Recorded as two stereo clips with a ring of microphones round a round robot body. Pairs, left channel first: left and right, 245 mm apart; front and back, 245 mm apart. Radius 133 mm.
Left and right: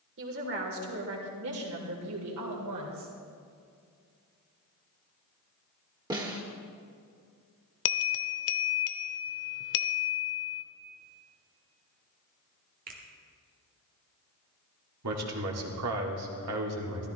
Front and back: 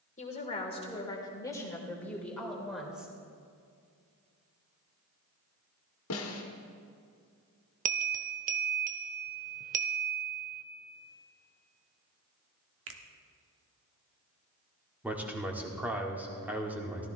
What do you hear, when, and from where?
0.2 s a woman speaking: 60° right, 2.5 m; by 3.1 s 95° right, 3 m
6.1 s a snare drum: 20° right, 1.5 m
7.8 s a bell: 125° left, 0.6 m
12.9 s a finger snap: 150° right, 1.2 m
15.0 s a man speaking: 95° right, 1.9 m